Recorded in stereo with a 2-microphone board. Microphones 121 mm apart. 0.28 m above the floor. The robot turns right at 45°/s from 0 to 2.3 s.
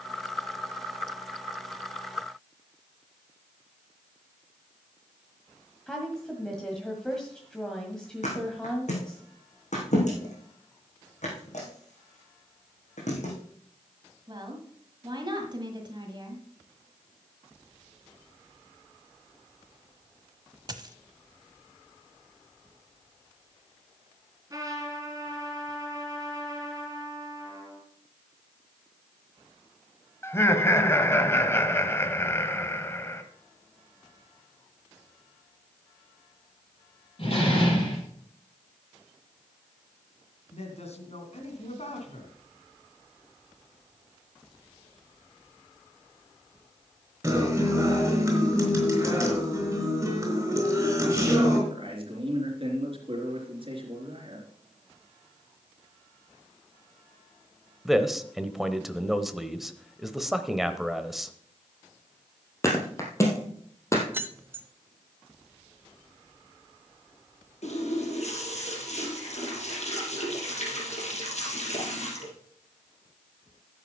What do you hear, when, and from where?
5.9 s a woman speaking: 5° left (ahead or behind), 1.5 m
8.2 s a thud: 75° left (ahead or behind), 4.5 m
14.3 s a woman speaking: 35° right (ahead or behind), 1.6 m
20.7 s a dropped coin: 35° right (ahead or behind), 0.8 m
24.5 s a trumpet: 25° right (ahead or behind), 4 m
30.2 s laughter: 20° left (ahead or behind), 1.4 m
37.2 s a door slam: 50° left (ahead or behind), 7 m
40.5 s a man speaking: 65° left (ahead or behind), 2.5 m
47.2 s a guitar: 20° right (ahead or behind), 4 m
51.7 s a man speaking: 50° right (ahead or behind), 3.5 m
57.9 s a man speaking: centre (ahead or behind), 0.9 m
62.6 s a thud: 25° left (ahead or behind), 2.5 m
64.1 s keys jangling: 20° right (ahead or behind), 0.8 m
67.6 s a running tap: 65° left (ahead or behind), 4.5 m